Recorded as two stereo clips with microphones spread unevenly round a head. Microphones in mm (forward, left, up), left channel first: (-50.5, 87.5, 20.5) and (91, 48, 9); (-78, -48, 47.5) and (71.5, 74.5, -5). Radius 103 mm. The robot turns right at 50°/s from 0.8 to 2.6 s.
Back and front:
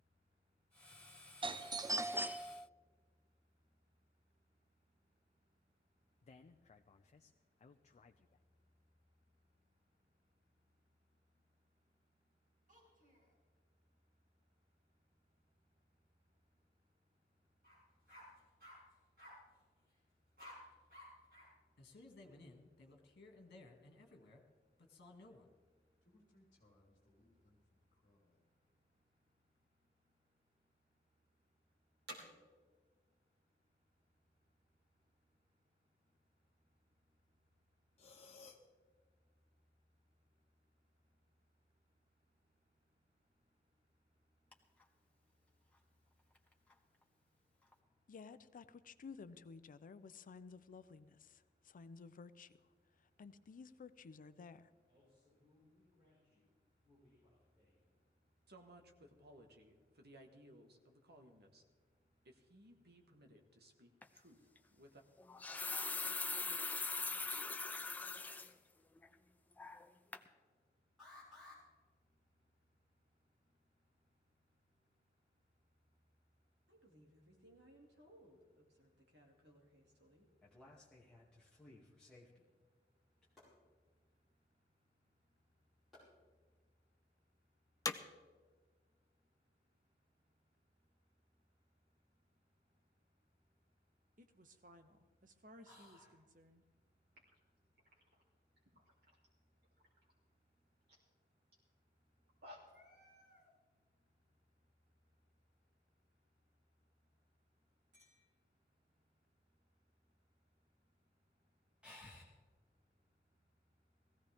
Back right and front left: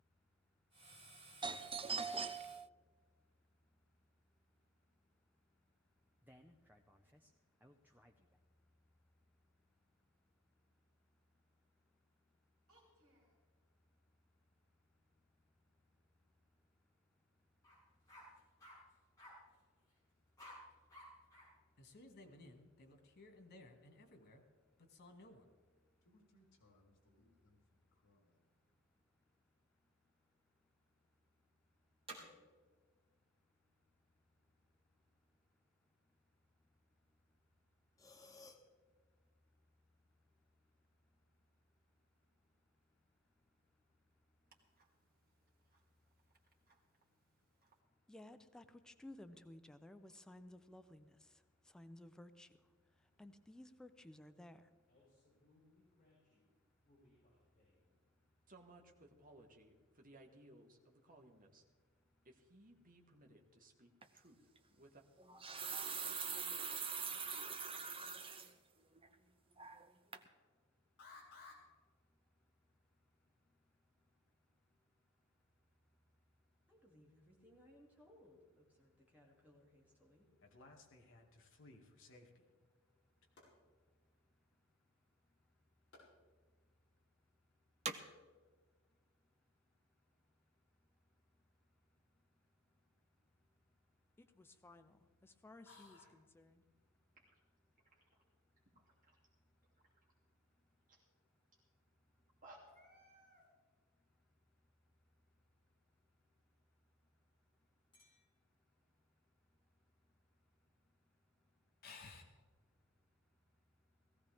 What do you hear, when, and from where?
1.4 s a doorbell: 10° left, 0.6 m; by 2.7 s 70° left, 0.6 m
6.2 s a man speaking: 120° left, 0.7 m
12.7 s a child speaking: 10° left, 3.5 m
17.6 s a dog barking: 70° right, 5.5 m
21.8 s a man speaking: 175° right, 2 m
26.0 s a man speaking: 140° right, 4 m
32.1 s hammering: 30° right, 3 m
38.0 s breathing: 170° left, 1.2 m
44.5 s ticking: 85° left, 1.8 m
48.1 s a woman speaking: 135° left, 0.7 m
54.9 s a man speaking: 85° right, 5 m
58.5 s a woman speaking: 15° right, 1.5 m
64.0 s a running tap: 105° left, 0.7 m
71.0 s an alarm: 105° right, 4 m
76.7 s a woman speaking: 45° right, 2.5 m
80.4 s a man speaking: 110° right, 2.5 m
83.4 s chopping: 105° right, 5.5 m
87.8 s hammering: 105° left, 0.8 m
94.2 s a woman speaking: 55° right, 0.7 m
95.7 s whispering: 125° right, 7.5 m
97.2 s a gasp: 15° right, 3 m
102.7 s a cat meowing: 20° right, 8.5 m
107.9 s a clink: 75° right, 4.5 m
111.8 s breathing: 100° right, 1.4 m